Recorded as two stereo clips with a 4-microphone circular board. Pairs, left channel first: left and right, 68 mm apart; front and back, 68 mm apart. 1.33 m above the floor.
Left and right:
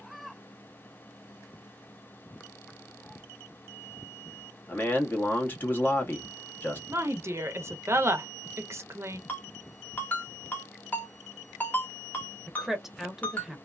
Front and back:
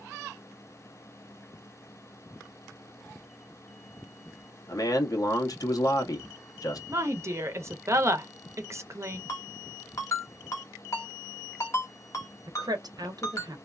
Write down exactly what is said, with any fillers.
A man belonged to his lobby. Just, my dear Isabella, exclaimed the crypt out of the house.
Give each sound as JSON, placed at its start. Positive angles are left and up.
{"t": 4.7, "sound": "a man speaking", "azimuth_deg": 30, "distance_m": 1.1}
{"t": 6.9, "sound": "a woman speaking", "azimuth_deg": -135, "distance_m": 0.7}
{"t": 9.3, "sound": "a ringtone", "azimuth_deg": 30, "distance_m": 1.3}
{"t": 12.5, "sound": "a woman speaking", "azimuth_deg": -175, "distance_m": 0.8}